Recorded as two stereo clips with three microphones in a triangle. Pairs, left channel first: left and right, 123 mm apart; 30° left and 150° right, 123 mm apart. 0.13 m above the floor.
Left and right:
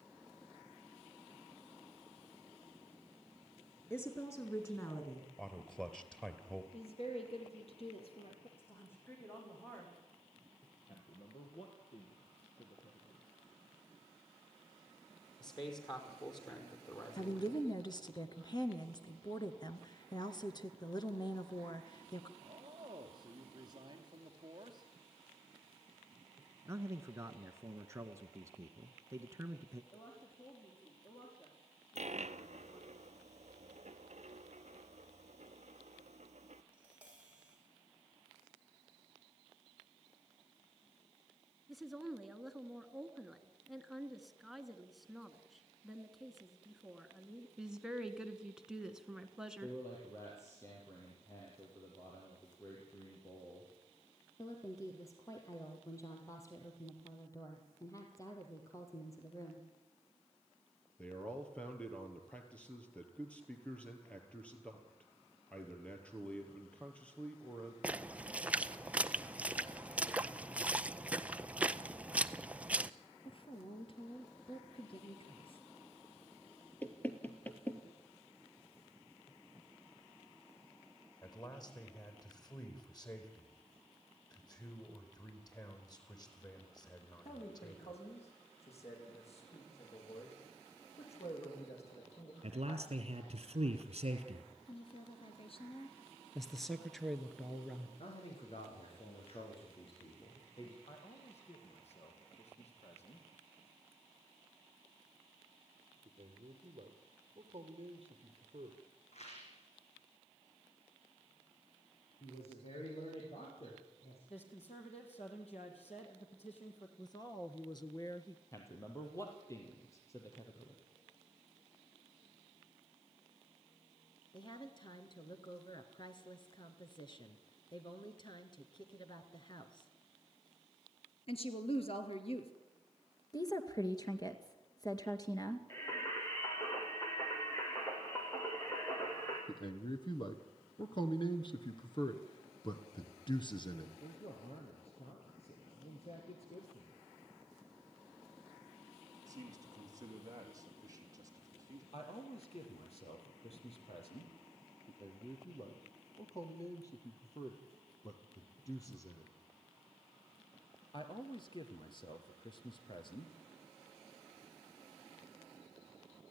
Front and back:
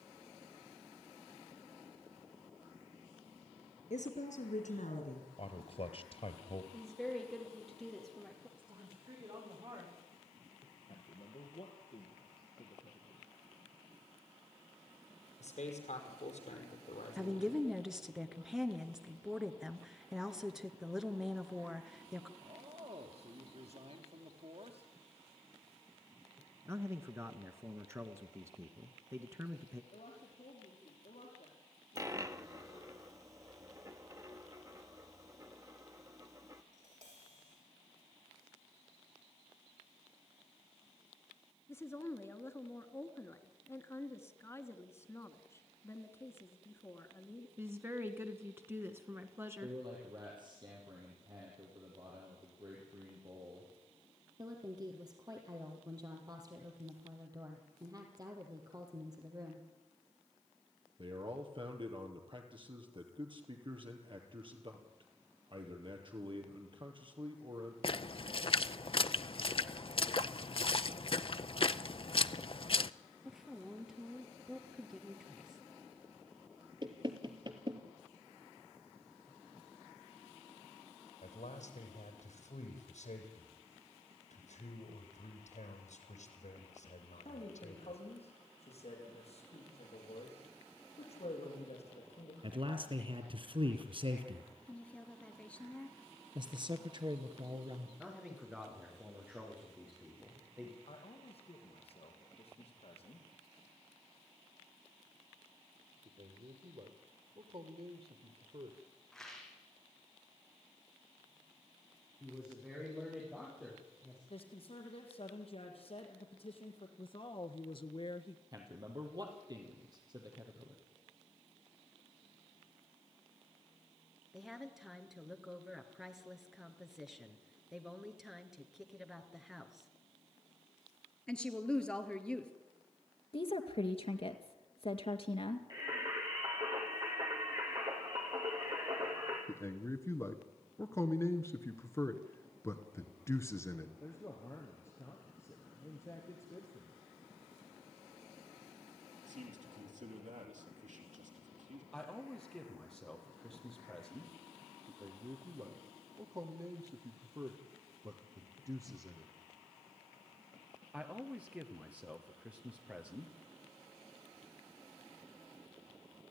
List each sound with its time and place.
3.9 s a woman speaking: 20° left, 5 m; by 5.3 s 30° left, 6.5 m
5.4 s a man speaking: 5° left, 2 m
6.7 s a woman speaking: 120° left, 4.5 m
8.6 s a woman speaking: 160° left, 8 m
10.9 s a man speaking: 65° left, 3 m
15.4 s a man speaking: 40° left, 5 m
17.2 s a woman speaking: 125° left, 1.6 m
22.4 s a man speaking: 135° right, 2.5 m
26.7 s a man speaking: 115° right, 1.2 m
29.9 s a woman speaking: 45° left, 5.5 m
31.9 s a dropped coin: 90° right, 1.0 m
36.7 s tapping: 170° right, 8 m
41.7 s a woman speaking: straight ahead, 1.8 m
47.6 s a woman speaking: 165° right, 1.5 m
49.6 s a man speaking: 155° left, 5 m
54.4 s a woman speaking: 150° left, 3.5 m
61.0 s a man speaking: 170° left, 3.5 m
67.8 s a splash: 15° right, 0.5 m
73.2 s a woman speaking: 125° left, 3 m
76.8 s knocking: 165° left, 2.5 m
81.2 s a man speaking: 30° left, 5 m
87.2 s a man speaking: 60° left, 8 m
92.4 s a man speaking: 115° right, 3 m
94.7 s a woman speaking: 105° left, 2.5 m
96.3 s a man speaking: 175° left, 2 m
98.0 s a man speaking: 130° left, 9 m
100.9 s a man speaking: 60° left, 5 m
106.0 s a man speaking: 130° right, 3 m
109.1 s a rattle: 115° left, 5.5 m
112.2 s a man speaking: 125° left, 8 m
114.3 s a woman speaking: 60° left, 5 m
117.0 s a woman speaking: 50° left, 1.5 m
118.5 s a man speaking: 155° left, 4 m
124.3 s a woman speaking: 125° left, 2.5 m
131.3 s a woman speaking: 110° left, 2.5 m
133.3 s a woman speaking: 40° left, 2 m
135.7 s singing: 160° left, 5 m
139.5 s a man speaking: 85° left, 1.7 m
144.0 s a man speaking: 95° left, 2.5 m
149.3 s a man speaking: 150° right, 3.5 m
151.9 s a man speaking: 115° left, 4.5 m
154.9 s a man speaking: 150° left, 3.5 m
160.9 s a man speaking: 130° left, 2.5 m